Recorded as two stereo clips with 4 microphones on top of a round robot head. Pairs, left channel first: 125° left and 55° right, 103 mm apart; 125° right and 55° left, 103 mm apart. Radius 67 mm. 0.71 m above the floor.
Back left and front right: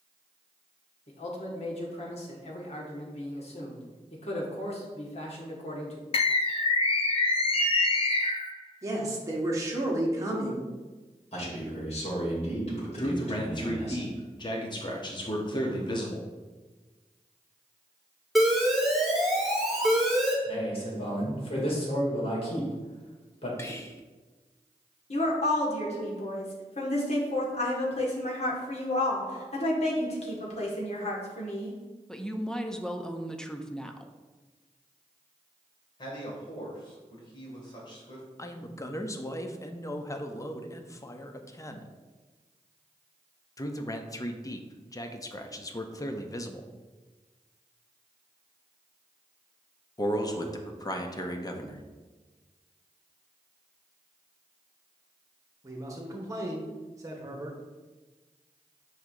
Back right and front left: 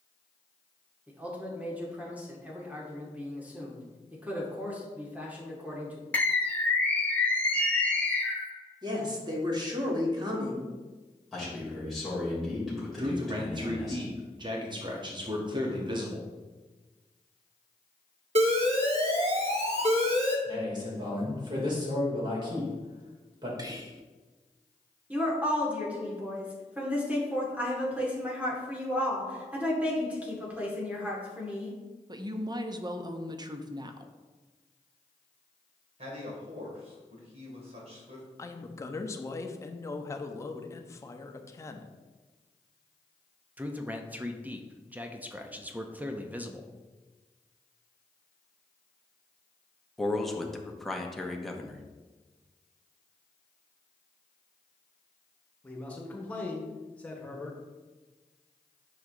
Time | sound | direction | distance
1.1 | a man speaking | 130° left | 2.0 m
6.1 | a bird | 155° left | 0.9 m
8.8 | a woman speaking | 5° left | 1.7 m
11.3 | a man speaking | 145° left | 3 m
13.0 | a man speaking | 90° left | 1.1 m
18.4 | an alarm | 35° left | 1.6 m
20.4 | a man speaking | 100° left | 3 m
23.6 | whispering | 80° left | 1.2 m
25.1 | a woman speaking | 130° left | 1.9 m
32.1 | a woman speaking | 50° left | 0.7 m
36.0 | a man speaking | 80° left | 2.5 m
38.4 | a woman speaking | straight behind | 0.8 m
43.6 | a man speaking | 115° left | 0.7 m
50.0 | a man speaking | 145° left | 1.0 m
55.6 | a man speaking | 65° right | 1.2 m